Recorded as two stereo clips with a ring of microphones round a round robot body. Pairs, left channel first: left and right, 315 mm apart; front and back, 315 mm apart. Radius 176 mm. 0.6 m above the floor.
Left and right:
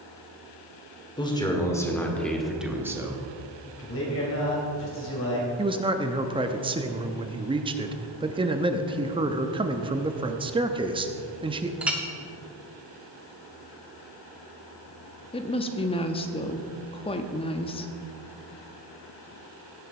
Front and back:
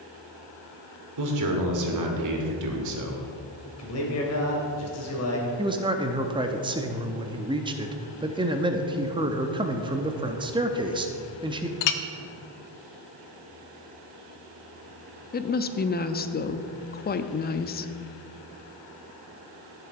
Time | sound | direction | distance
1.2 | a man speaking | 165° left | 2.5 m
3.8 | a man speaking | 40° left | 3 m
5.6 | a man speaking | 135° right | 0.7 m
11.8 | a clink | 5° right | 0.7 m
15.3 | a woman speaking | 30° left | 0.6 m